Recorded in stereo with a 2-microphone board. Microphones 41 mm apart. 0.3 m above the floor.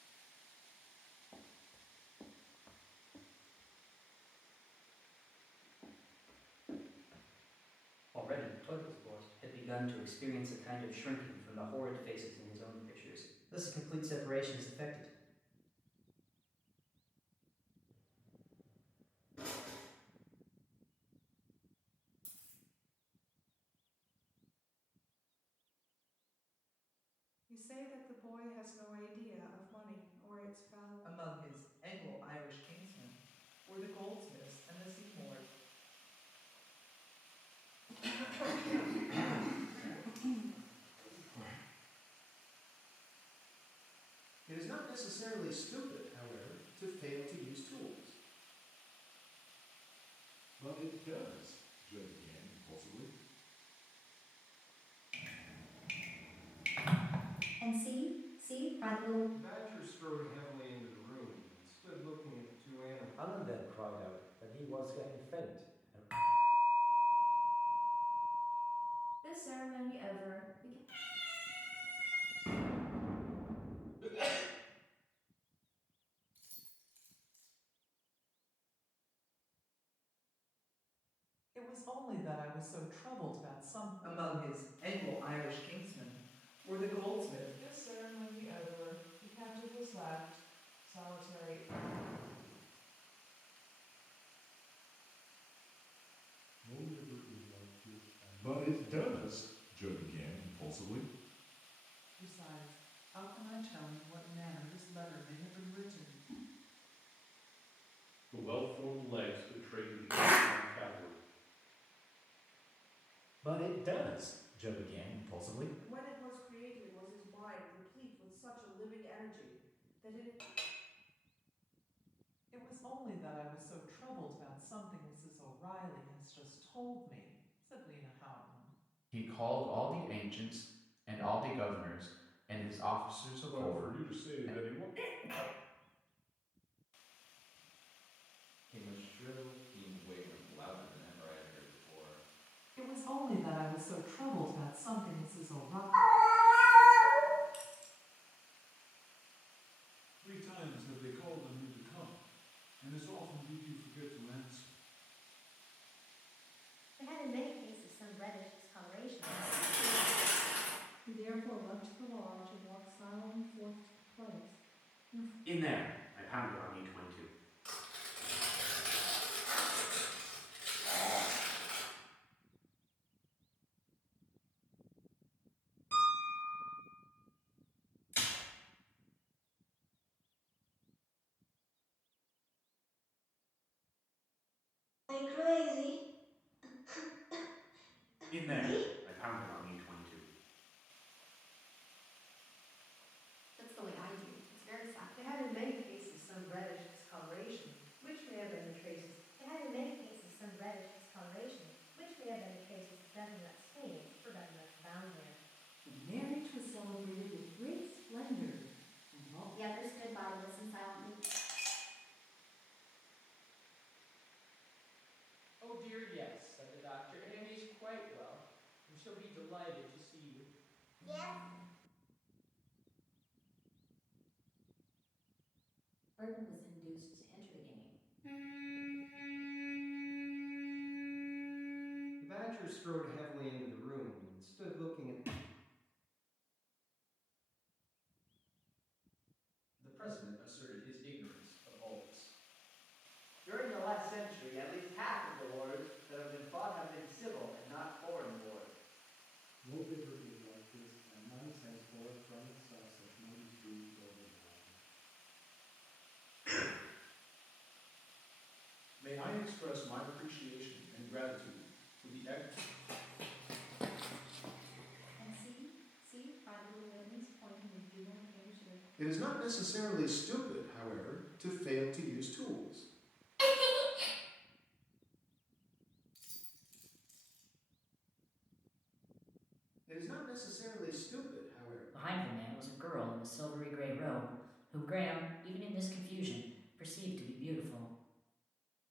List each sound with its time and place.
1.3 s footsteps: 5° left (ahead or behind), 1.1 m; by 7.2 s 40° left (ahead or behind), 2.5 m
8.1 s a man speaking: 30° left (ahead or behind), 1.4 m
13.5 s a man speaking: 20° right (ahead or behind), 1.0 m
17.9 s a pop: 25° left (ahead or behind), 1.2 m
22.2 s a dropped coin: 75° left (ahead or behind), 1.5 m
27.5 s a woman speaking: 20° left (ahead or behind), 0.9 m
31.0 s a woman speaking: 20° left (ahead or behind), 1.2 m
37.9 s throat clearing: 5° left (ahead or behind), 1.1 m
44.5 s a man speaking: 15° left (ahead or behind), 1.5 m
50.6 s a man speaking: 20° left (ahead or behind), 2.0 m
55.1 s dripping: 25° right (ahead or behind), 0.7 m
57.6 s a woman speaking: 25° right (ahead or behind), 1.3 m
59.3 s a man speaking: centre (ahead or behind), 2 m
63.2 s a man speaking: 20° right (ahead or behind), 0.9 m
66.1 s a bell: 25° right (ahead or behind), 0.7 m
69.2 s a woman speaking: 30° right (ahead or behind), 1.5 m
70.9 s a cat meowing: 50° left (ahead or behind), 1.0 m
72.5 s an explosion: 40° right (ahead or behind), 1.0 m
74.0 s a sneeze: centre (ahead or behind), 1.2 m
76.3 s keys jangling: 45° right (ahead or behind), 1.0 m
81.5 s a woman speaking: 5° right (ahead or behind), 1.1 m
84.0 s a woman speaking: 30° left (ahead or behind), 2.0 m
87.6 s a woman speaking: 30° right (ahead or behind), 1.9 m
91.7 s an explosion: 35° left (ahead or behind), 1.1 m
96.6 s a man speaking: 5° right (ahead or behind), 1.2 m
98.4 s a man speaking: 15° left (ahead or behind), 1.0 m
102.2 s a woman speaking: 5° right (ahead or behind), 1.0 m
106.3 s a whoosh: 15° left (ahead or behind), 1.2 m
108.3 s a man speaking: 60° left (ahead or behind), 2.0 m
110.1 s a zipper: 45° right (ahead or behind), 0.7 m
113.4 s a man speaking: 15° right (ahead or behind), 0.9 m
115.8 s a woman speaking: 20° left (ahead or behind), 0.9 m
120.4 s a clink: 25° left (ahead or behind), 0.6 m
122.5 s a woman speaking: 25° left (ahead or behind), 1.1 m
129.1 s a man speaking: 10° right (ahead or behind), 1.2 m
133.5 s a man speaking: centre (ahead or behind), 1.4 m
134.9 s a sneeze: 5° right (ahead or behind), 1.0 m
138.7 s a man speaking: 40° left (ahead or behind), 1.6 m
142.8 s a woman speaking: 20° right (ahead or behind), 1.8 m
145.9 s a scream: 25° left (ahead or behind), 1.8 m
147.5 s keys jangling: 15° right (ahead or behind), 0.8 m
150.2 s a man speaking: 15° left (ahead or behind), 2 m
157.0 s a woman speaking: 20° left (ahead or behind), 1.2 m
159.2 s a bird: 40° left (ahead or behind), 2 m
161.1 s a woman speaking: 10° right (ahead or behind), 1.4 m
165.4 s a man speaking: 20° left (ahead or behind), 1.8 m
167.7 s tearing paper: 20° left (ahead or behind), 1.0 m
170.8 s a squeak: 60° left (ahead or behind), 1.0 m
175.9 s a piano: 45° left (ahead or behind), 1.6 m
178.1 s a splash: 55° left (ahead or behind), 0.7 m
185.1 s laughter: 5° left (ahead or behind), 1.4 m
188.3 s a man speaking: 20° right (ahead or behind), 1.4 m
193.6 s a woman speaking: 10° right (ahead or behind), 1.0 m
195.2 s a woman speaking: 35° left (ahead or behind), 1.8 m
199.4 s a woman speaking: 30° right (ahead or behind), 1.2 m
205.8 s a woman speaking: 30° left (ahead or behind), 1.8 m
209.5 s a woman speaking: 55° left (ahead or behind), 2 m
211.2 s a clink: 15° left (ahead or behind), 0.7 m
215.6 s a woman speaking: 20° right (ahead or behind), 1.5 m
221.0 s a child speaking: 10° right (ahead or behind), 0.7 m
226.2 s a woman speaking: 35° left (ahead or behind), 1.8 m
228.2 s a trumpet: 40° left (ahead or behind), 0.9 m
232.2 s a man speaking: 5° right (ahead or behind), 1.5 m
235.3 s a thud: 55° right (ahead or behind), 1.1 m
239.8 s a man speaking: 35° left (ahead or behind), 1.9 m
243.5 s a man speaking: 45° left (ahead or behind), 2 m
249.6 s a man speaking: 5° right (ahead or behind), 1.6 m
256.4 s a cough: 50° left (ahead or behind), 2 m
259.0 s a man speaking: 30° left (ahead or behind), 1.5 m
262.5 s running footsteps: 55° left (ahead or behind), 1.1 m; by 265.4 s 60° right (ahead or behind), 0.9 m
265.2 s a woman speaking: 35° left (ahead or behind), 1.9 m
269.0 s a man speaking: 15° right (ahead or behind), 0.9 m
273.4 s a giggle: 15° right (ahead or behind), 1.0 m
276.1 s keys jangling: centre (ahead or behind), 0.9 m
279.9 s a man speaking: 35° left (ahead or behind), 1.5 m
281.9 s a man speaking: 5° left (ahead or behind), 0.9 m